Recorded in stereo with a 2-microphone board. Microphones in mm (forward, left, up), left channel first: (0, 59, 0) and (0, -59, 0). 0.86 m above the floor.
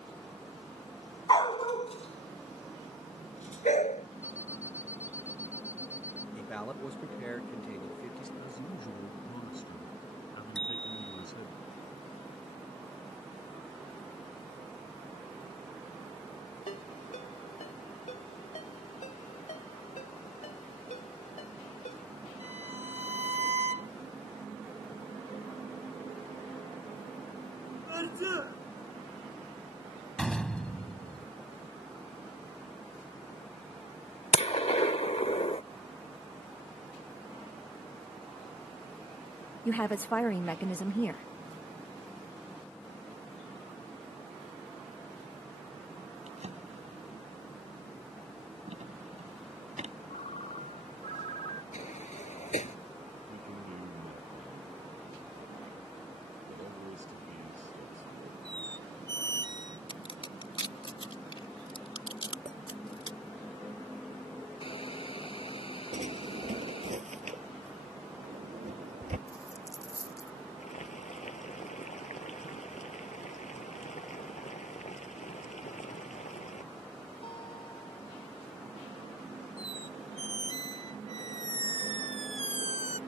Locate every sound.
1.3 s a dog barking: 40° left (ahead or behind); by 4.1 s 80° left
4.2 s an alarm clock: 70° right (ahead or behind)
6.3 s a man speaking: 5° left (ahead or behind)
8.4 s a man speaking: 40° left (ahead or behind)
10.6 s a bicycle bell: 5° left (ahead or behind)
16.7 s a ringtone: 80° left
22.4 s a violin: 70° right (ahead or behind)
27.9 s a scream: 25° right (ahead or behind)
30.2 s a door slam: 5° left (ahead or behind)
34.3 s a gunshot: 60° left (ahead or behind)
39.6 s a woman speaking: 15° left (ahead or behind)
46.3 s a drawer: 65° right (ahead or behind)
50.1 s a ringtone: 50° left (ahead or behind)
51.7 s a sliding door: 80° left
53.3 s a man speaking: 80° right
58.5 s a squeak: 35° right (ahead or behind)
59.9 s a crack: 45° left (ahead or behind)
62.5 s a clink: 75° right (ahead or behind)
64.6 s boiling: 50° left (ahead or behind)
65.9 s a drawer: 85° right
69.3 s a dropped coin: 25° left (ahead or behind)
70.6 s boiling: 85° left
77.2 s a guitar: 45° left (ahead or behind)
79.6 s a squeak: 65° right (ahead or behind)